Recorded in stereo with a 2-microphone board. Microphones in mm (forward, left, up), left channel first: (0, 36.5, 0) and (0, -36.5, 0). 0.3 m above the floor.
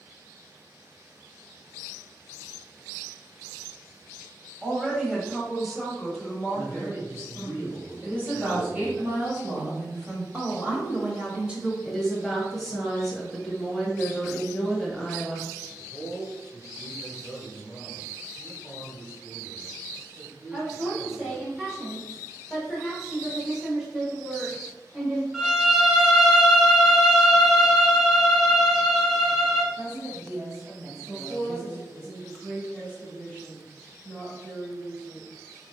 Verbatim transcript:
Already had Tapo Sanko to the market. It is about eight miles long and from... Oh, I'm going out into the... It is about the size of the Des Moines River in northern Iowa. I was going to say impassioned, but perhaps you would have misunderstood the word, and in... President Diaz of Mexico is a great expedition, not very recent.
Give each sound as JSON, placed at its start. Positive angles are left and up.
{"t": 4.6, "sound": "a woman speaking", "side_deg": -10, "distance_m": 1.3}
{"t": 6.5, "sound": "a man speaking", "side_deg": -30, "distance_m": 1.7}
{"t": 8.0, "sound": "a woman speaking", "side_deg": -25, "distance_m": 1.6}
{"t": 10.3, "sound": "a woman speaking", "side_deg": -20, "distance_m": 0.9}
{"t": 11.8, "sound": "a woman speaking", "side_deg": 5, "distance_m": 1.2}
{"t": 15.8, "sound": "a man speaking", "side_deg": 30, "distance_m": 1.0}
{"t": 20.5, "sound": "a woman speaking", "side_deg": -5, "distance_m": 1.4}
{"t": 25.3, "sound": "a violin", "side_deg": -5, "distance_m": 0.8}
{"t": 29.8, "sound": "a woman speaking", "side_deg": -35, "distance_m": 1.5}
{"t": 31.1, "sound": "a woman speaking", "side_deg": -20, "distance_m": 1.6}